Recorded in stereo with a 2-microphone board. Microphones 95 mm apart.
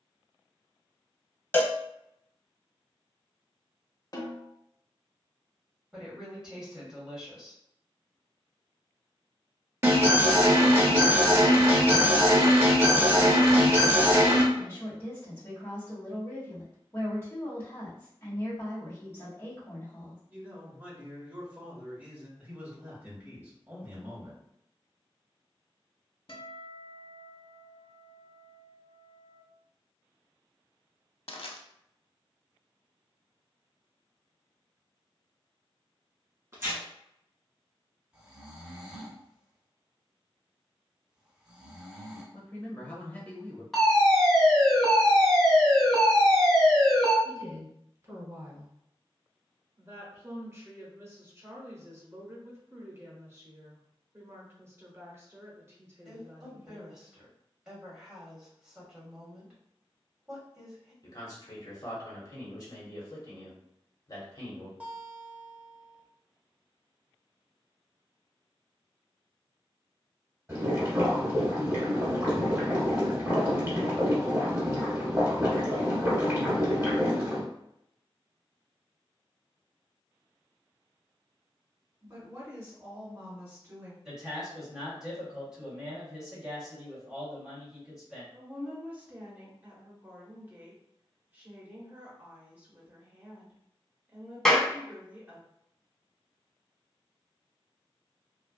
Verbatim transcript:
But it really tasted delicious. A short distance, we crossed a little rivulet where were two old huts, and nearby were heaps of acorn hulls. You know, my dear, your father isn't. He was left in peace only a moment. But remember how unhappy we were. We did, for a while. That plum tree of Missus Charlie's is loaded with fruit again this year, remarked Mister Baxter at the tea table If that a evening. barrister ever has such a moment, what is it? You concentrate your thought on a pain which may be afflicting you. That pain will. But what is all Mama's doing? The task was not difficult to a man of his sagacity with all the money he could spend. The woman was standing at her garden gate, shading her eyes with her hand, and looking eagerly up.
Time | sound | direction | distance
1.5 | a cowbell | 20° left (ahead or behind) | 0.5 m
4.1 | a snare drum | 40° left (ahead or behind) | 0.8 m
5.9 | a woman speaking | 5° right (ahead or behind) | 1.7 m
9.8 | an alarm | 25° right (ahead or behind) | 0.7 m
14.5 | a woman speaking | 25° left (ahead or behind) | 1.4 m
20.3 | a man speaking | 20° right (ahead or behind) | 1.1 m
22.4 | a man speaking | 15° right (ahead or behind) | 2.0 m
26.3 | a guitar | 65° left (ahead or behind) | 0.7 m
31.3 | crushing | 75° left (ahead or behind) | 0.5 m
36.5 | tearing paper | 25° right (ahead or behind) | 1.8 m
38.1 | snoring | 10° right (ahead or behind) | 1.4 m
42.3 | a man speaking | 15° left (ahead or behind) | 0.9 m
43.7 | a fire alarm | centre (ahead or behind) | 1.8 m
47.2 | a woman speaking | 35° right (ahead or behind) | 1.2 m
49.8 | a woman speaking | 25° right (ahead or behind) | 0.8 m
56.0 | a woman speaking | 5° right (ahead or behind) | 1.8 m
61.0 | a man speaking | 45° left (ahead or behind) | 1.3 m
64.8 | a guitar | 15° right (ahead or behind) | 0.7 m
70.5 | boiling | 20° right (ahead or behind) | 1.5 m
82.0 | a woman speaking | 25° right (ahead or behind) | 1.5 m
84.0 | a man speaking | 5° right (ahead or behind) | 1.8 m
88.3 | a woman speaking | 20° right (ahead or behind) | 1.1 m
94.5 | a clap | 5° left (ahead or behind) | 0.8 m